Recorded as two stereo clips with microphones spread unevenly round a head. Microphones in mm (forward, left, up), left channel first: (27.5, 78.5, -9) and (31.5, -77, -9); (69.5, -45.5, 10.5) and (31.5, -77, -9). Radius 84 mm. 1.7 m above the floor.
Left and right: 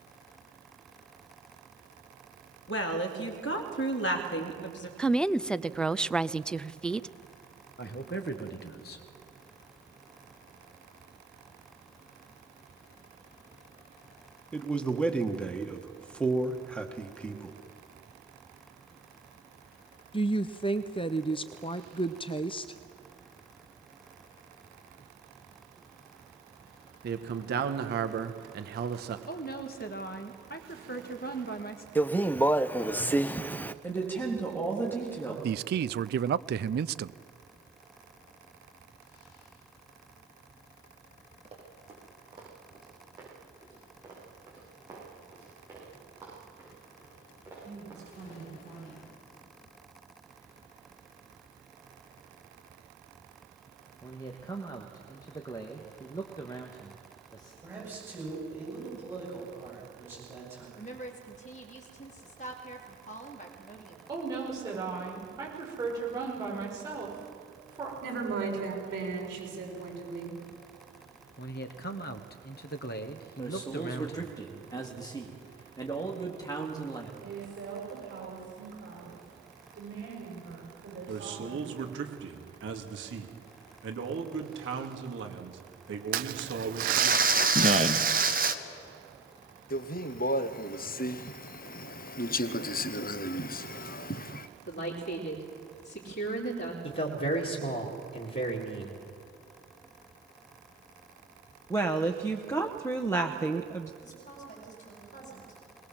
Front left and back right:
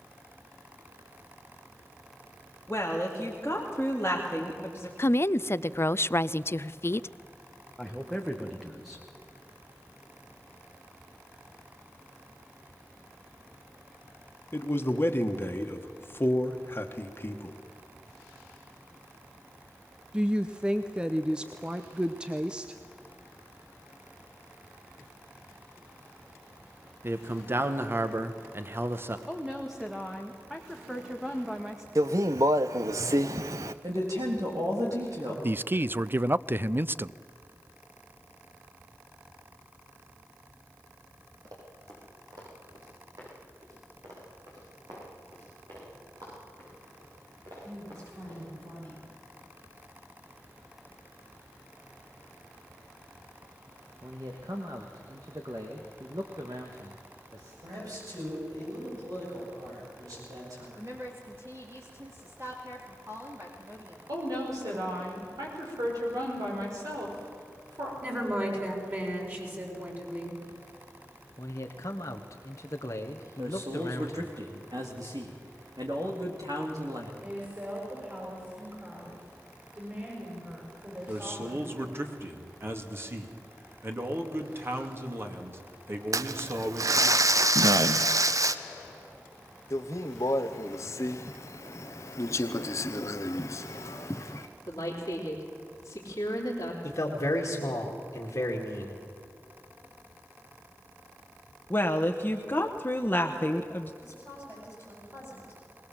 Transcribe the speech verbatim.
Well, if you've got through laughing... Come in, said the Grosch, rising to her feet. I hope everybody does. It was the wedding day of four happy people. Do you think that it is quite good taste? They have come down the harbour and held us up. Oh no, said I. I prefer to run by myself. Eu vim embora com você. And attend to all the details. These keys were given up to him instantly. When he had come out into the glade, he looked around him. Perhaps to a little political part, which is that time. Remember, its continued use tends to stop hair from falling by promoting it. Oh no, said I. I prefer to run by myself. For never mind that man, she said pointedly. When he had come out into the glade, he looked around. Their souls were drifting as the sea, and all good towns and lands. They assailed the palace and crowd, demanding her for their, their souls were drifting as the sea, and all good towns and lands. They only saw it. Nine. Eu vim embora com você. Não tinha acontecido nada disso. The light faded. Secure in the dark. He felt very small and very mean. Well, if you've got through laughing,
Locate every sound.
2.7 s a woman speaking: 105° left, 2.5 m
5.0 s a woman speaking: 5° left, 0.5 m
7.8 s a man speaking: 125° left, 1.5 m
14.5 s a man speaking: 10° left, 1.4 m
20.1 s a woman speaking: 125° left, 0.6 m
27.0 s a man speaking: 90° right, 1.1 m
29.3 s a woman speaking: 125° left, 1.7 m
31.9 s a man speaking: 170° left, 0.5 m
33.8 s a woman speaking: 170° left, 3.5 m
35.4 s a man speaking: 80° right, 0.5 m
41.5 s running footsteps: 145° right, 5 m; by 48.5 s 165° right, 11.5 m
47.6 s a woman speaking: 140° right, 8 m
54.0 s a man speaking: 160° left, 1.3 m
57.6 s a man speaking: 165° right, 8.5 m
60.8 s a woman speaking: 140° left, 2.5 m
64.1 s a woman speaking: 160° right, 5.5 m
68.0 s a woman speaking: 90° right, 7 m
71.4 s a man speaking: 70° left, 1.1 m
73.4 s a man speaking: 160° left, 2.5 m
77.2 s a woman speaking: 85° right, 6.5 m
81.1 s a man speaking: 100° right, 3 m
86.1 s crumpling: 130° right, 0.7 m
87.5 s a man speaking: 140° right, 0.6 m
89.7 s a man speaking: 60° left, 0.8 m
94.7 s a woman speaking: 75° left, 3.5 m
96.8 s a man speaking: 55° left, 2.5 m
101.7 s a woman speaking: 25° left, 1.0 m
104.0 s a woman speaking: 140° left, 6 m